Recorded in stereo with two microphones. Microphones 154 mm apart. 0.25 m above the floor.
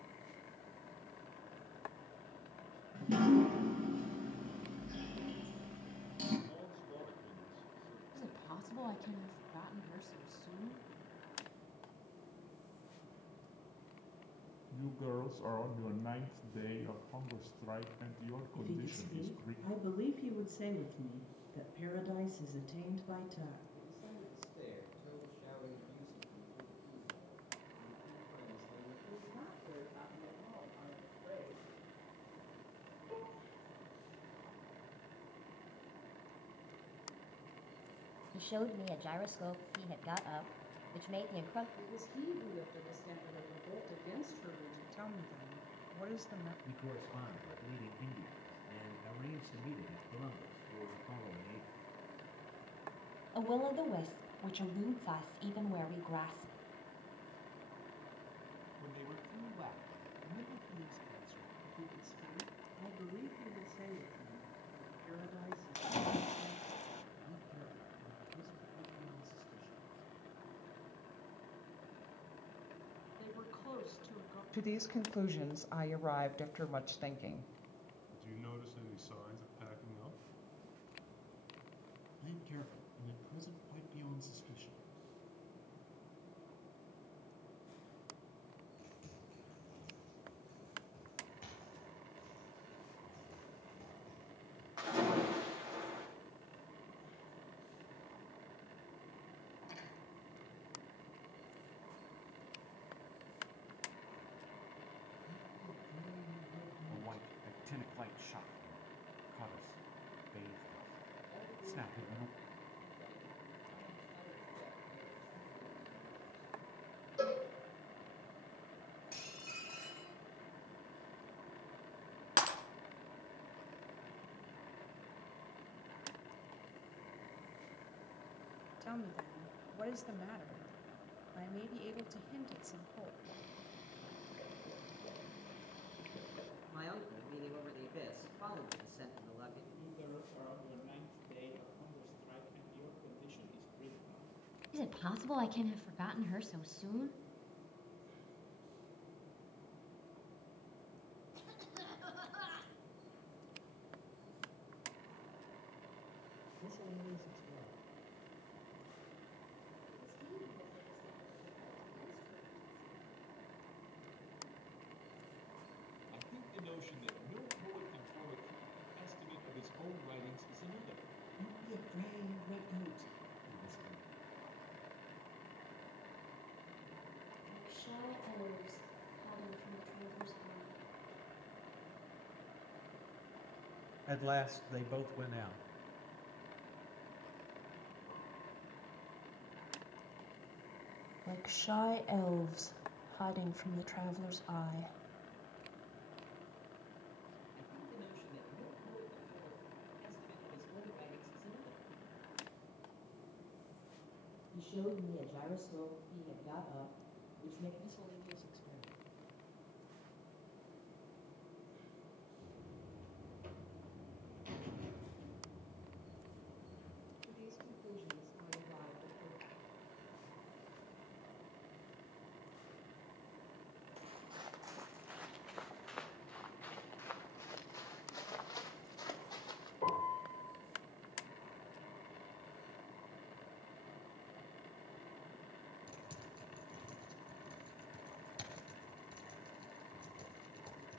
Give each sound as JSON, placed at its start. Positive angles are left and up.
{"t": 3.0, "sound": "dripping", "side_deg": -55, "distance_m": 4.0}
{"t": 6.5, "sound": "a man speaking", "side_deg": 35, "distance_m": 4.0}
{"t": 8.1, "sound": "a woman speaking", "side_deg": 25, "distance_m": 2.0}
{"t": 14.7, "sound": "a woman speaking", "side_deg": 25, "distance_m": 1.2}
{"t": 18.6, "sound": "a woman speaking", "side_deg": 55, "distance_m": 4.0}
{"t": 23.7, "sound": "a man speaking", "side_deg": 50, "distance_m": 8.5}
{"t": 29.1, "sound": "a woman speaking", "side_deg": -35, "distance_m": 5.0}
{"t": 33.1, "sound": "dishes clattering", "side_deg": -5, "distance_m": 3.5}
{"t": 38.3, "sound": "a woman speaking", "side_deg": -10, "distance_m": 1.1}
{"t": 41.8, "sound": "a woman speaking", "side_deg": 20, "distance_m": 4.5}
{"t": 44.9, "sound": "a woman speaking", "side_deg": -5, "distance_m": 1.0}
{"t": 46.6, "sound": "a man speaking", "side_deg": 20, "distance_m": 2.5}
{"t": 53.3, "sound": "a woman speaking", "side_deg": 35, "distance_m": 1.4}
{"t": 58.8, "sound": "a man speaking", "side_deg": -35, "distance_m": 1.6}
{"t": 61.6, "sound": "a woman speaking", "side_deg": -5, "distance_m": 4.5}
{"t": 65.8, "sound": "a splash", "side_deg": 45, "distance_m": 0.8}
{"t": 67.2, "sound": "a woman speaking", "side_deg": -45, "distance_m": 4.5}
{"t": 73.2, "sound": "a woman speaking", "side_deg": 35, "distance_m": 1.7}
{"t": 74.5, "sound": "a woman speaking", "side_deg": 20, "distance_m": 0.9}
{"t": 78.1, "sound": "a man speaking", "side_deg": -5, "distance_m": 2.5}
{"t": 82.2, "sound": "a woman speaking", "side_deg": 60, "distance_m": 1.7}
{"t": 88.8, "sound": "typing on a keyboard", "side_deg": 65, "distance_m": 8.5}
{"t": 94.8, "sound": "a splash", "side_deg": -25, "distance_m": 7.0}
{"t": 99.6, "sound": "cutlery clinking", "side_deg": 25, "distance_m": 7.5}
{"t": 105.3, "sound": "a man speaking", "side_deg": 80, "distance_m": 9.0}
{"t": 106.9, "sound": "a man speaking", "side_deg": -15, "distance_m": 1.8}
{"t": 111.3, "sound": "a man speaking", "side_deg": 45, "distance_m": 4.5}
{"t": 117.2, "sound": "a cowbell", "side_deg": -25, "distance_m": 6.5}
{"t": 119.1, "sound": "dishes clattering", "side_deg": 80, "distance_m": 8.5}
{"t": 122.4, "sound": "breaking glass", "side_deg": -65, "distance_m": 2.0}
{"t": 128.8, "sound": "a woman speaking", "side_deg": 0, "distance_m": 1.1}
{"t": 133.2, "sound": "boiling", "side_deg": 60, "distance_m": 1.5}
{"t": 136.7, "sound": "a man speaking", "side_deg": -15, "distance_m": 3.0}
{"t": 139.7, "sound": "a woman speaking", "side_deg": 70, "distance_m": 5.0}
{"t": 144.7, "sound": "a woman speaking", "side_deg": -5, "distance_m": 1.2}
{"t": 151.3, "sound": "a cough", "side_deg": -20, "distance_m": 3.0}
{"t": 156.6, "sound": "a man speaking", "side_deg": -40, "distance_m": 6.0}
{"t": 159.9, "sound": "a woman speaking", "side_deg": -10, "distance_m": 6.5}
{"t": 166.1, "sound": "a man speaking", "side_deg": -40, "distance_m": 2.5}
{"t": 171.4, "sound": "a man speaking", "side_deg": 40, "distance_m": 5.5}
{"t": 177.5, "sound": "a woman speaking", "side_deg": 80, "distance_m": 8.5}
{"t": 184.1, "sound": "a man speaking", "side_deg": -20, "distance_m": 1.1}
{"t": 188.1, "sound": "a piano", "side_deg": 60, "distance_m": 9.5}
{"t": 191.3, "sound": "a woman speaking", "side_deg": 20, "distance_m": 1.0}
{"t": 197.6, "sound": "a man speaking", "side_deg": 80, "distance_m": 6.5}
{"t": 204.5, "sound": "a woman speaking", "side_deg": 35, "distance_m": 6.0}
{"t": 207.8, "sound": "a man speaking", "side_deg": 35, "distance_m": 2.5}
{"t": 212.4, "sound": "a buzzer", "side_deg": -60, "distance_m": 2.0}
{"t": 217.2, "sound": "a woman speaking", "side_deg": -45, "distance_m": 6.0}
{"t": 219.4, "sound": "a clap", "side_deg": 80, "distance_m": 4.0}
{"t": 224.0, "sound": "footsteps", "side_deg": -40, "distance_m": 1.0}
{"t": 229.8, "sound": "a piano", "side_deg": 55, "distance_m": 4.5}
{"t": 235.9, "sound": "typing on a keyboard", "side_deg": -30, "distance_m": 2.0}